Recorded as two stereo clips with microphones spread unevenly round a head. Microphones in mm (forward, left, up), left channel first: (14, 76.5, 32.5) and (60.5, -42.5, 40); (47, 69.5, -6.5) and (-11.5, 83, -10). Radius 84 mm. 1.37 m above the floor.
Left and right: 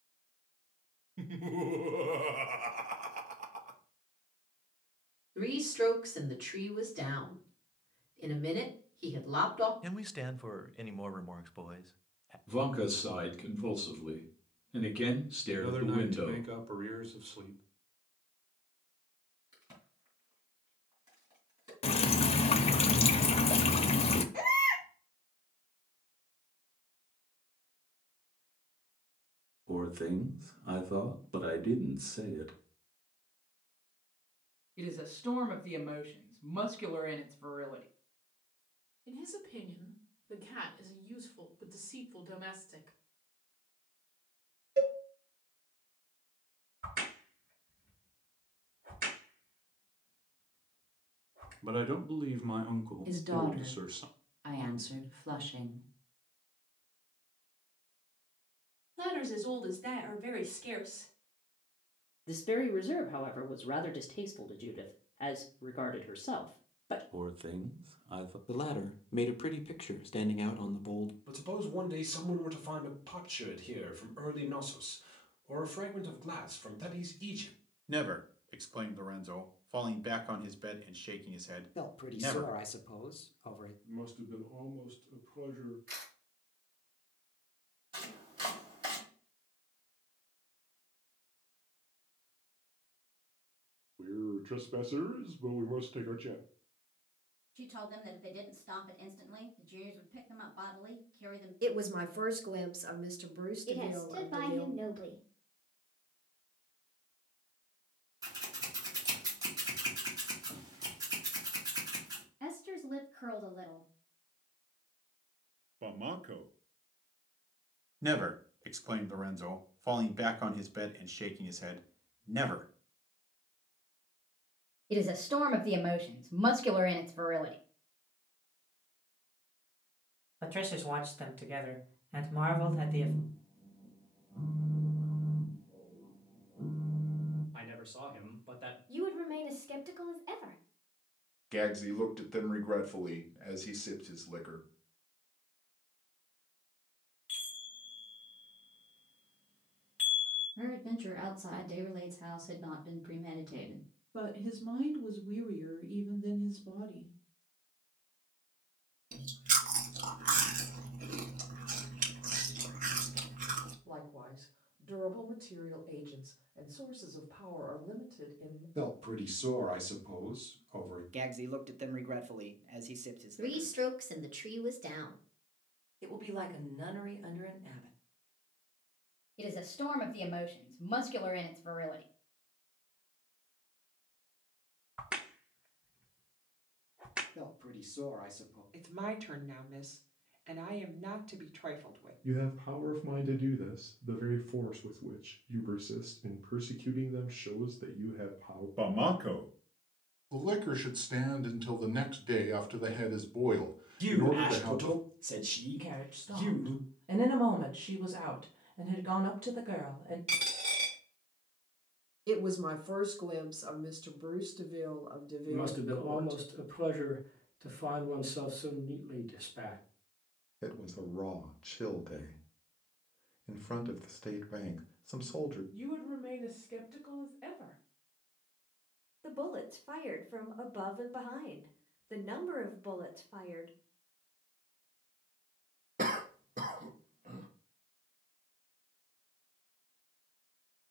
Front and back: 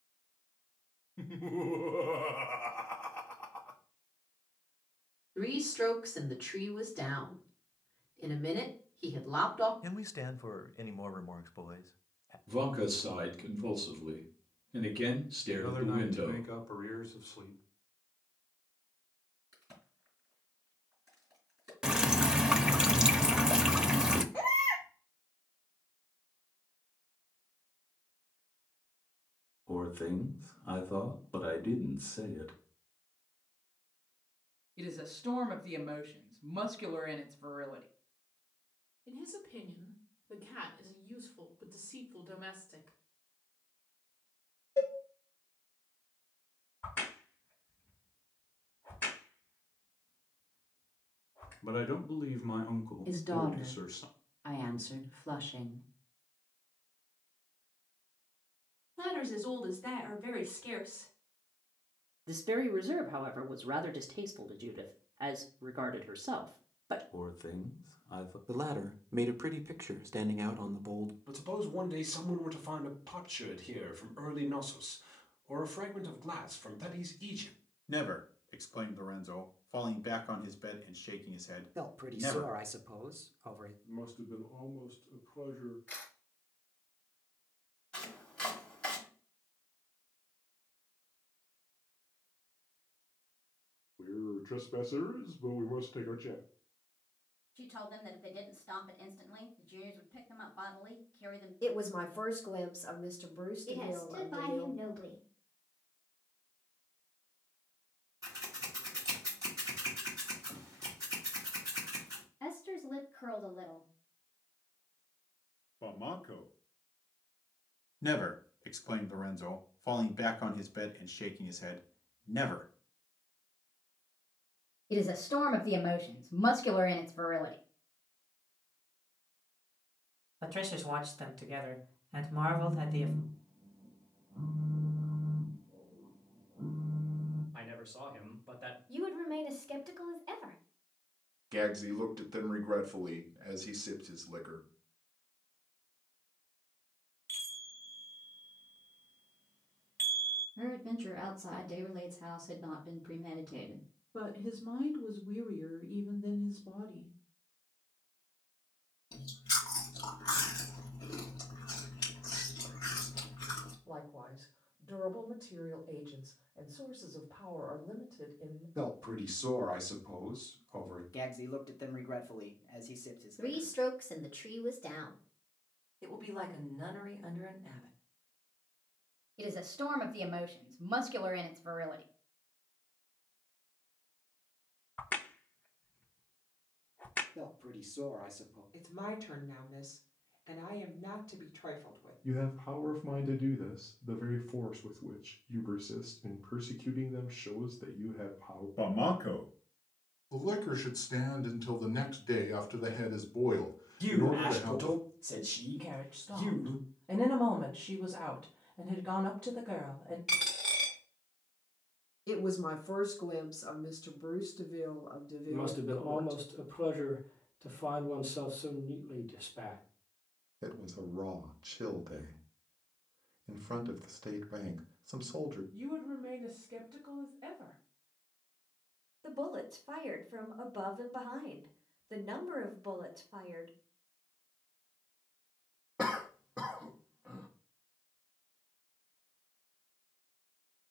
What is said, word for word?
Three strokes and the tree was down. In a minute, he had lopped off. Can we stand for any more remarks, boys? Vanka sighed convulsively and again stared Another at the night window. To make up arrears of sleep. Poor things, I thought, but I didn't say it. It is a storm of the emotions, muscular in its virility. In his opinion, the cat is a useful but deceitful domestic. But I don't believe my uncle. His daughter, I answered, flushing. Letters as old as that are very scarce. This very reserve, however, was rather distasteful to Judith, as regarded herself. But poor things, I thought the latter made a pretty picture standing out on the bold. But suppose one day someone were to find a potsherd here from early Knossos, or a fragment of glass from Thebes, Egypt. Never, exclaimed Lorenzo, falling back on his bed and shaking his head. Felt pretty Never. sore, I suppose, over it. Must have been almost a pleasure. We're trespassers, but we must take our check. She told them that if they didn't stop it instantly, the juniors would pick them up bodily, carry them... It was my first glimpse of Mister Bruce DeVille. It has stood by him nobly. Esther's lip curled a little. Bamako. Never, exclaimed Lorenzo, falling back on his bed and shaking his head. Never. It is a storm of the emotions, muscular in its virility. Patricius watched them together and marveled at the... I never saw him, but that... You would remain as skeptical as ever. Gagsby looked at them regretfully as he sipped his liquor. Her adventure outside Déroulade's house had not been premeditated. But his mind was wearier even than his body. Likewise, durable material agents and sources of power are limited in... Felt pretty sore, I suppose, over it. Gagsby looked at them regretfully as he sipped his... Three strokes and the tree was down. It will be like a nunnery under an abbot. It is a storm of the emotions, muscular in its virility. Felt pretty sore, I suppose. It's my turn now, miss, and I am not to be trifled with. You have power of mind to do this. The very force with which you persist in persecuting them shows that you have power. Bamako. The liquor should stand until the next day after the head is boiled. You, Ashkoto, said she. The carriage stopped. You. And in a moment she was out, and had gone up to the girl, and... It was my first glimpse of Mister Bruce DeVille of DeVille. It must have been Court. Almost a pleasure to find oneself so neatly dispatched. It was a raw, chill day. In front of the state bank, some soldiers... You would remain as skeptical as ever. The bullets fired from above and behind. The number of bullets fired...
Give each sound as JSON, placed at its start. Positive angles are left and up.
{"t": 1.2, "sound": "laughter", "azimuth_deg": -95, "distance_m": 1.0}
{"t": 5.3, "sound": "a woman speaking", "azimuth_deg": -105, "distance_m": 3.0}
{"t": 9.8, "sound": "a man speaking", "azimuth_deg": 25, "distance_m": 0.6}
{"t": 12.5, "sound": "a man speaking", "azimuth_deg": -155, "distance_m": 1.4}
{"t": 15.5, "sound": "a man speaking", "azimuth_deg": -25, "distance_m": 1.3}
{"t": 19.5, "sound": "a crack", "azimuth_deg": -135, "distance_m": 2.5}
{"t": 21.8, "sound": "dripping", "azimuth_deg": 95, "distance_m": 0.6}
{"t": 24.3, "sound": "a baby crying", "azimuth_deg": -110, "distance_m": 2.5}
{"t": 29.7, "sound": "a man speaking", "azimuth_deg": -90, "distance_m": 1.4}
{"t": 34.8, "sound": "a woman speaking", "azimuth_deg": -145, "distance_m": 1.5}
{"t": 39.1, "sound": "a woman speaking", "azimuth_deg": -90, "distance_m": 2.5}
{"t": 44.8, "sound": "a cowbell", "azimuth_deg": -75, "distance_m": 1.2}
{"t": 46.8, "sound": "a crack", "azimuth_deg": -85, "distance_m": 2.5}
{"t": 51.6, "sound": "a man speaking", "azimuth_deg": -15, "distance_m": 0.8}
{"t": 53.0, "sound": "a woman speaking", "azimuth_deg": -80, "distance_m": 1.7}
{"t": 59.0, "sound": "a woman speaking", "azimuth_deg": -100, "distance_m": 3.5}
{"t": 62.3, "sound": "a woman speaking", "azimuth_deg": 170, "distance_m": 0.6}
{"t": 67.1, "sound": "a man speaking", "azimuth_deg": -20, "distance_m": 0.6}
{"t": 68.5, "sound": "a man speaking", "azimuth_deg": 145, "distance_m": 0.7}
{"t": 71.3, "sound": "a man speaking", "azimuth_deg": -130, "distance_m": 1.7}
{"t": 77.9, "sound": "a man speaking", "azimuth_deg": -10, "distance_m": 1.0}
{"t": 81.8, "sound": "a man speaking", "azimuth_deg": 140, "distance_m": 0.6}
{"t": 83.8, "sound": "a man speaking", "azimuth_deg": -80, "distance_m": 1.7}
{"t": 85.9, "sound": "a camera shutter", "azimuth_deg": -90, "distance_m": 2.0}
{"t": 87.9, "sound": "chopping", "azimuth_deg": -75, "distance_m": 1.3}
{"t": 94.0, "sound": "a man speaking", "azimuth_deg": -25, "distance_m": 0.6}
{"t": 97.5, "sound": "a woman speaking", "azimuth_deg": -90, "distance_m": 3.0}
{"t": 101.6, "sound": "a woman speaking", "azimuth_deg": -85, "distance_m": 0.8}
{"t": 103.7, "sound": "a woman speaking", "azimuth_deg": -105, "distance_m": 3.0}
{"t": 108.2, "sound": "scissors", "azimuth_deg": -130, "distance_m": 1.0}
{"t": 112.4, "sound": "a woman speaking", "azimuth_deg": -90, "distance_m": 3.0}
{"t": 115.8, "sound": "a man speaking", "azimuth_deg": -40, "distance_m": 0.6}
{"t": 118.0, "sound": "a man speaking", "azimuth_deg": 0, "distance_m": 1.0}
{"t": 124.9, "sound": "a woman speaking", "azimuth_deg": -10, "distance_m": 0.9}
{"t": 130.4, "sound": "a man speaking", "azimuth_deg": -145, "distance_m": 1.4}
{"t": 132.1, "sound": "a phone buzzing", "azimuth_deg": -150, "distance_m": 1.1}
{"t": 137.5, "sound": "a man speaking", "azimuth_deg": -125, "distance_m": 2.0}
{"t": 138.9, "sound": "a woman speaking", "azimuth_deg": -135, "distance_m": 1.2}
{"t": 141.5, "sound": "a man speaking", "azimuth_deg": -160, "distance_m": 1.0}
{"t": 147.3, "sound": "a chime", "azimuth_deg": -150, "distance_m": 1.8}
{"t": 150.6, "sound": "a woman speaking", "azimuth_deg": -135, "distance_m": 1.9}
{"t": 154.1, "sound": "a woman speaking", "azimuth_deg": -100, "distance_m": 2.5}
{"t": 159.1, "sound": "chewing", "azimuth_deg": -50, "distance_m": 0.8}
{"t": 163.8, "sound": "a woman speaking", "azimuth_deg": -75, "distance_m": 2.0}
{"t": 168.8, "sound": "a man speaking", "azimuth_deg": -120, "distance_m": 1.3}
{"t": 171.1, "sound": "a man speaking", "azimuth_deg": -50, "distance_m": 0.8}
{"t": 173.4, "sound": "a woman speaking", "azimuth_deg": -90, "distance_m": 1.1}
{"t": 176.0, "sound": "a woman speaking", "azimuth_deg": -115, "distance_m": 2.0}
{"t": 179.4, "sound": "a woman speaking", "azimuth_deg": 175, "distance_m": 0.8}
{"t": 185.0, "sound": "a crack", "azimuth_deg": 0, "distance_m": 0.6}
{"t": 187.3, "sound": "a man speaking", "azimuth_deg": -130, "distance_m": 3.0}
{"t": 188.7, "sound": "a woman speaking", "azimuth_deg": -45, "distance_m": 1.3}
{"t": 192.2, "sound": "a man speaking", "azimuth_deg": -95, "distance_m": 0.7}
{"t": 198.8, "sound": "a man speaking", "azimuth_deg": -10, "distance_m": 1.0}
{"t": 200.3, "sound": "a man speaking", "azimuth_deg": -15, "distance_m": 1.4}
{"t": 204.0, "sound": "a man speaking", "azimuth_deg": -60, "distance_m": 1.9}
{"t": 205.8, "sound": "a woman speaking", "azimuth_deg": -95, "distance_m": 1.2}
{"t": 210.3, "sound": "a dropped coin", "azimuth_deg": -105, "distance_m": 1.3}
{"t": 212.3, "sound": "a woman speaking", "azimuth_deg": -10, "distance_m": 1.0}
{"t": 215.5, "sound": "a man speaking", "azimuth_deg": -85, "distance_m": 3.0}
{"t": 220.6, "sound": "a man speaking", "azimuth_deg": -160, "distance_m": 0.9}
{"t": 225.7, "sound": "a woman speaking", "azimuth_deg": -155, "distance_m": 1.0}
{"t": 229.2, "sound": "a woman speaking", "azimuth_deg": -145, "distance_m": 1.0}
{"t": 236.0, "sound": "a cough", "azimuth_deg": -110, "distance_m": 0.8}